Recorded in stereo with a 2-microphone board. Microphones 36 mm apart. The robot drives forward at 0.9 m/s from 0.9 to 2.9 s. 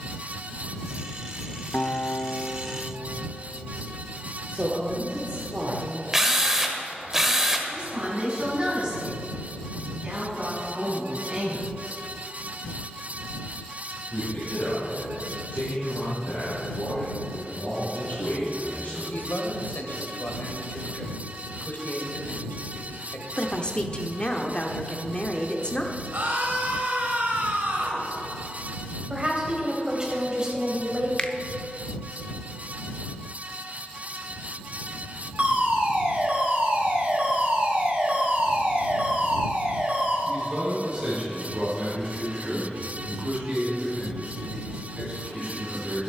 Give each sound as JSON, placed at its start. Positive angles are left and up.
{"t": 1.7, "sound": "a guitar", "side_deg": 45, "distance_m": 0.7}
{"t": 4.5, "sound": "a woman speaking", "side_deg": -50, "distance_m": 1.4}
{"t": 6.1, "sound": "a drill", "side_deg": -15, "distance_m": 1.1}
{"t": 7.7, "sound": "a woman speaking", "side_deg": -25, "distance_m": 4.5}
{"t": 14.1, "sound": "a man speaking", "side_deg": 65, "distance_m": 5.0}
{"t": 19.1, "sound": "a man speaking", "side_deg": 70, "distance_m": 2.0}
{"t": 23.4, "sound": "a woman speaking", "side_deg": 30, "distance_m": 1.1}
{"t": 26.1, "sound": "a scream", "side_deg": -60, "distance_m": 2.5}
{"t": 29.1, "sound": "a woman speaking", "side_deg": -20, "distance_m": 3.0}
{"t": 31.2, "sound": "a finger snap", "side_deg": 25, "distance_m": 0.7}
{"t": 35.4, "sound": "a fire alarm", "side_deg": -45, "distance_m": 2.5}
{"t": 40.3, "sound": "a man speaking", "side_deg": -35, "distance_m": 4.5}